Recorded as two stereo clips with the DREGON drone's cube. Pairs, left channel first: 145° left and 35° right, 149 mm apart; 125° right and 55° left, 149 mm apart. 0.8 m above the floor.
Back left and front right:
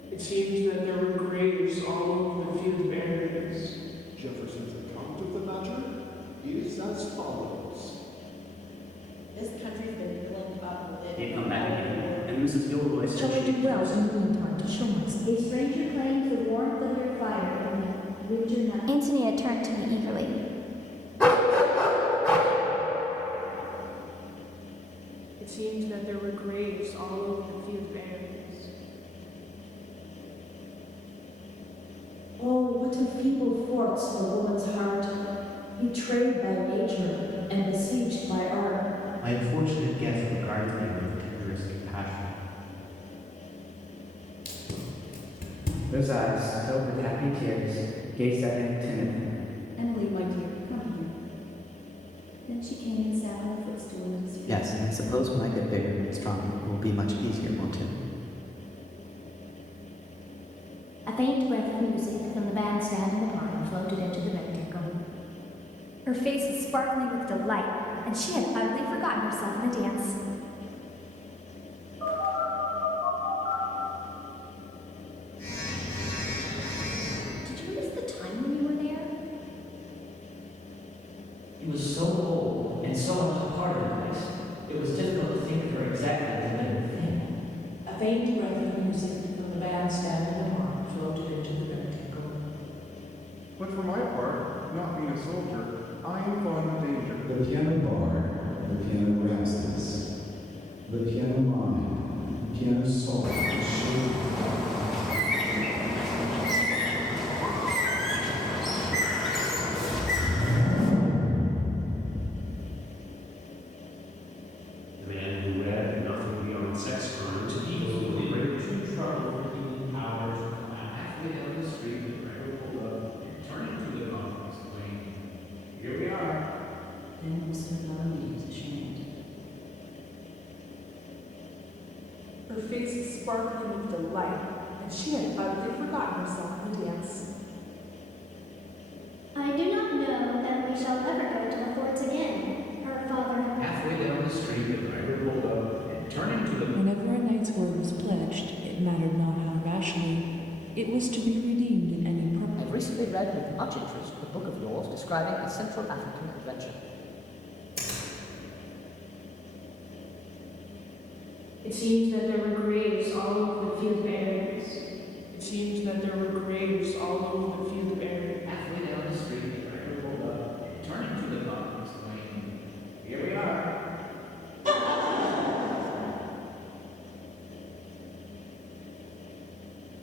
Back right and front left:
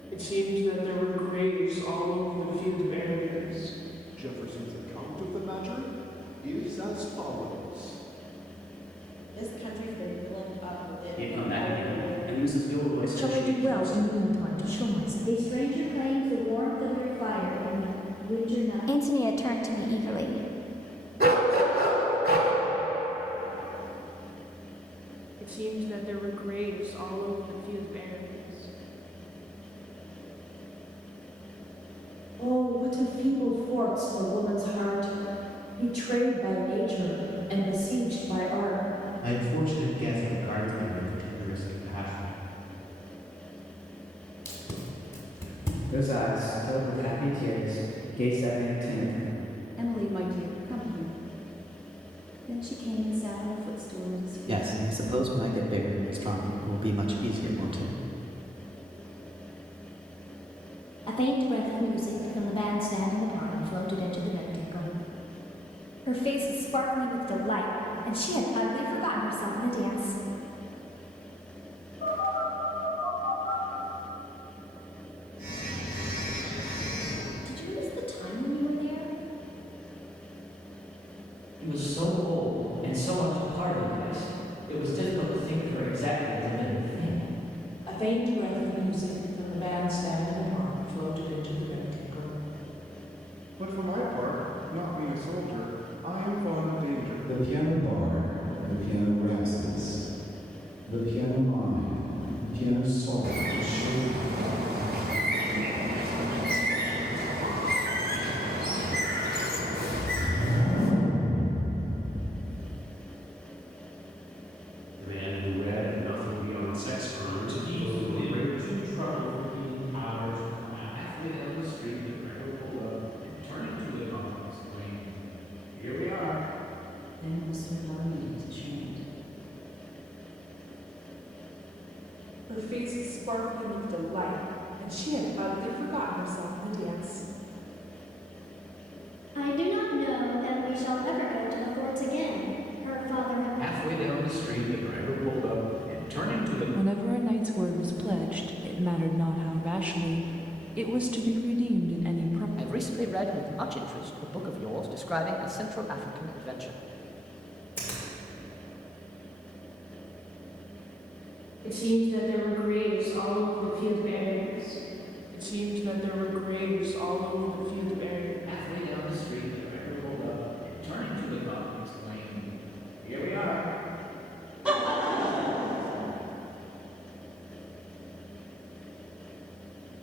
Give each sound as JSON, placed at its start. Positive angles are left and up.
{"t": 0.1, "sound": "a woman speaking", "azimuth_deg": -175, "distance_m": 1.6}
{"t": 4.2, "sound": "a man speaking", "azimuth_deg": -25, "distance_m": 1.0}
{"t": 9.3, "sound": "a woman speaking", "azimuth_deg": -175, "distance_m": 1.2}
{"t": 11.2, "sound": "a man speaking", "azimuth_deg": -115, "distance_m": 1.6}
{"t": 13.2, "sound": "a woman speaking", "azimuth_deg": -65, "distance_m": 0.8}
{"t": 15.2, "sound": "a woman speaking", "azimuth_deg": -160, "distance_m": 0.9}
{"t": 18.9, "sound": "a woman speaking", "azimuth_deg": -75, "distance_m": 0.5}
{"t": 21.2, "sound": "a dog barking", "azimuth_deg": 60, "distance_m": 1.1}
{"t": 25.4, "sound": "a woman speaking", "azimuth_deg": -5, "distance_m": 0.7}
{"t": 32.4, "sound": "a woman speaking", "azimuth_deg": -165, "distance_m": 2.5}
{"t": 39.2, "sound": "a man speaking", "azimuth_deg": -110, "distance_m": 1.9}
{"t": 44.5, "sound": "tape being pulled", "azimuth_deg": 165, "distance_m": 1.2}
{"t": 45.9, "sound": "a man speaking", "azimuth_deg": -115, "distance_m": 0.9}
{"t": 49.8, "sound": "a woman speaking", "azimuth_deg": 140, "distance_m": 0.7}
{"t": 54.5, "sound": "a man speaking", "azimuth_deg": 85, "distance_m": 0.7}
{"t": 61.1, "sound": "a woman speaking", "azimuth_deg": -140, "distance_m": 0.8}
{"t": 66.1, "sound": "a woman speaking", "azimuth_deg": -125, "distance_m": 1.0}
{"t": 72.0, "sound": "a phone buzzing", "azimuth_deg": -140, "distance_m": 2.5}
{"t": 77.5, "sound": "a woman speaking", "azimuth_deg": -130, "distance_m": 1.1}
{"t": 81.6, "sound": "a man speaking", "azimuth_deg": -80, "distance_m": 2.5}
{"t": 87.9, "sound": "a woman speaking", "azimuth_deg": 180, "distance_m": 1.7}
{"t": 93.6, "sound": "a man speaking", "azimuth_deg": 40, "distance_m": 0.8}
{"t": 97.3, "sound": "a man speaking", "azimuth_deg": -90, "distance_m": 2.5}
{"t": 103.2, "sound": "a bird", "azimuth_deg": 55, "distance_m": 0.7}
{"t": 109.9, "sound": "a whoosh", "azimuth_deg": 180, "distance_m": 2.5}
{"t": 115.0, "sound": "a man speaking", "azimuth_deg": 0, "distance_m": 1.8}
{"t": 117.5, "sound": "a man speaking", "azimuth_deg": -95, "distance_m": 3.0}
{"t": 120.9, "sound": "a man speaking", "azimuth_deg": -150, "distance_m": 2.5}
{"t": 127.2, "sound": "a woman speaking", "azimuth_deg": -175, "distance_m": 2.0}
{"t": 132.5, "sound": "a woman speaking", "azimuth_deg": 15, "distance_m": 1.2}
{"t": 139.3, "sound": "a woman speaking", "azimuth_deg": -90, "distance_m": 1.4}
{"t": 143.6, "sound": "a man speaking", "azimuth_deg": -30, "distance_m": 2.0}
{"t": 146.8, "sound": "a woman speaking", "azimuth_deg": -25, "distance_m": 0.6}
{"t": 152.6, "sound": "a man speaking", "azimuth_deg": 140, "distance_m": 0.5}
{"t": 157.8, "sound": "a finger snap", "azimuth_deg": -45, "distance_m": 2.0}
{"t": 161.6, "sound": "a woman speaking", "azimuth_deg": -140, "distance_m": 1.7}
{"t": 165.3, "sound": "a woman speaking", "azimuth_deg": 110, "distance_m": 0.9}
{"t": 168.4, "sound": "a man speaking", "azimuth_deg": -90, "distance_m": 1.5}
{"t": 174.7, "sound": "laughter", "azimuth_deg": -25, "distance_m": 0.9}